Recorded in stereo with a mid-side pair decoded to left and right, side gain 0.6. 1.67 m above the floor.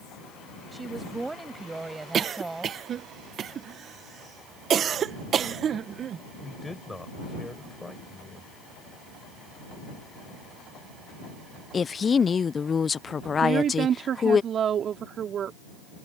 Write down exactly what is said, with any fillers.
She was born in Peoria, that's all. We did not care to frighten you. If he knew the rules of propriety, Mary bent her head low over her work.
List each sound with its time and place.
0.7 s a woman speaking: 15° right
2.1 s a cough: 45° right
6.4 s a man speaking: 10° left
11.7 s a woman speaking: 30° left
13.4 s a woman speaking: 45° right